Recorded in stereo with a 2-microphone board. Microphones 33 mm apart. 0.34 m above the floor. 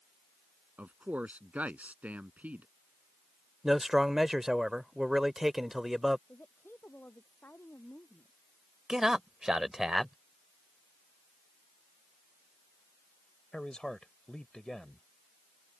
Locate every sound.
0.8 s a man speaking: 45° right (ahead or behind)
3.6 s a man speaking: 10° right (ahead or behind)
6.3 s a woman speaking: 75° left (ahead or behind)
8.9 s a man speaking: 15° right (ahead or behind)
13.5 s a man speaking: 30° left (ahead or behind)